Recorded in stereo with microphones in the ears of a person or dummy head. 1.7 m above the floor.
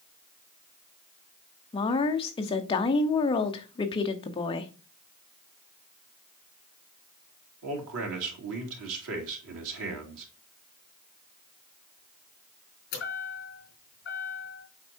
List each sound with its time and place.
1.7 s a woman speaking: 20° left (ahead or behind), 1.0 m
7.6 s a man speaking: 75° right (ahead or behind), 3 m
12.9 s a chime: 50° left (ahead or behind), 3.5 m